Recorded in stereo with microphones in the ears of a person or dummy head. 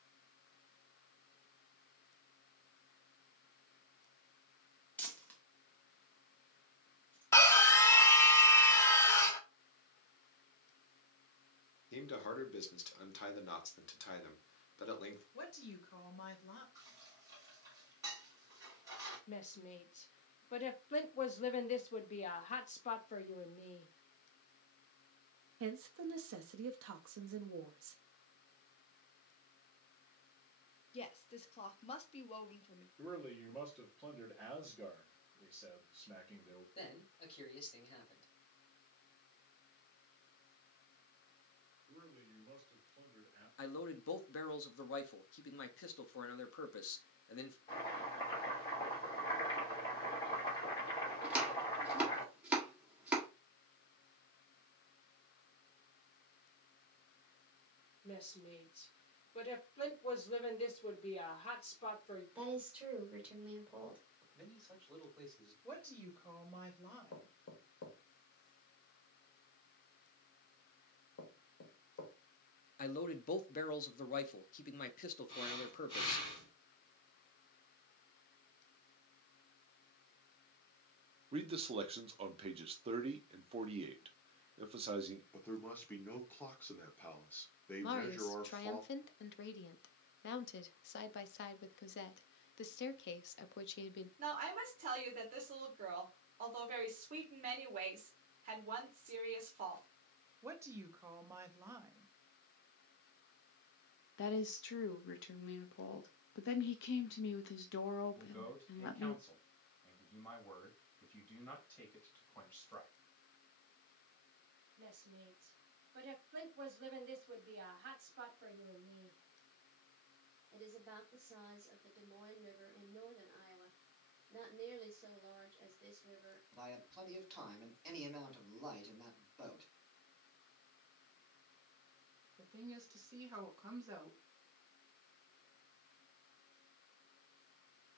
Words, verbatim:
Seemed a harder business to untie the knots than to tie them, but at length... What do you call my luck? Messmates, but if Flint was living, this would be a hot spot for you and me. Hence the necessity of toxins in wars. Yes, this cloth must be woven for me. Surely you must have plundered Asgard, they said, smacking their... Then, a curious thing happened. Surely you must have plundered Asgard. I loaded both barrels of the rifle, keeping my pistol for another purpose, and then... Messmates, but if Flint was living, this would be a hot spot for you. That is true, Richard Leopold. Many such little places. What do you call my luck? I loaded both barrels of the rifle, keeping my pistol for another purpose. Read the selections on pages thirty and forty-eight, emphasizing, but there must be no clocks in that palace. They Marius, measure our triumphant and radiant, mounted side by side with Cosette, the staircase up which he had been... Now I must tell you that this little girl, although very sweet in many ways, had one serious fault. What do you call my line? That is true, Richard Leopold. But then he came to me with his door open. We'll go to the council and give you my word, if you do not take it to quench strife. Messmates, but if Flint was living, this would be a hot spot for you and me. It is about the size of the Des Moines River in northern Iowa, not nearly so large as this river. I had plenty of time and any amount of light in that boat. The thing is to see how it comes out.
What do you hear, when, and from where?
5.0 s crumpling: 10° left (ahead or behind), 1.0 m
7.3 s a scream: 10° left (ahead or behind), 0.7 m
11.9 s a man speaking: 55° left (ahead or behind), 1.4 m
15.3 s a woman speaking: 60° left (ahead or behind), 1.3 m
16.8 s dishes clattering: 15° right (ahead or behind), 2 m
19.3 s a woman speaking: 40° left (ahead or behind), 0.7 m
25.6 s a woman speaking: 75° right (ahead or behind), 0.7 m
30.9 s a woman speaking: 30° left (ahead or behind), 0.7 m
33.0 s a man speaking: 5° left (ahead or behind), 1.5 m
36.8 s a man speaking: 30° left (ahead or behind), 3 m
41.9 s a man speaking: 30° right (ahead or behind), 2 m
43.6 s a man speaking: 70° left (ahead or behind), 0.8 m
47.7 s chopping: 25° left (ahead or behind), 2.5 m
51.2 s chopping: 10° right (ahead or behind), 1.4 m
58.0 s a woman speaking: 35° left (ahead or behind), 2 m
62.4 s a woman speaking: 5° right (ahead or behind), 2 m
64.3 s a man speaking: 5° left (ahead or behind), 3 m
65.6 s a woman speaking: 10° left (ahead or behind), 2.5 m
67.1 s knocking: 60° left (ahead or behind), 1.1 m
72.8 s a man speaking: 45° left (ahead or behind), 0.7 m
75.3 s breathing: 25° left (ahead or behind), 2.5 m
81.3 s a man speaking: 25° right (ahead or behind), 0.7 m
85.3 s a man speaking: 10° left (ahead or behind), 1.1 m
87.8 s a woman speaking: 60° left (ahead or behind), 0.6 m
94.2 s a woman speaking: 40° right (ahead or behind), 1.6 m
100.4 s a woman speaking: 10° right (ahead or behind), 0.7 m
104.2 s a woman speaking: 60° left (ahead or behind), 0.6 m
108.2 s a man speaking: 10° left (ahead or behind), 2.5 m
114.8 s a woman speaking: 55° right (ahead or behind), 1.6 m
120.5 s a woman speaking: 5° right (ahead or behind), 1.6 m
126.5 s a man speaking: centre (ahead or behind), 3 m
132.4 s a woman speaking: 15° right (ahead or behind), 1.2 m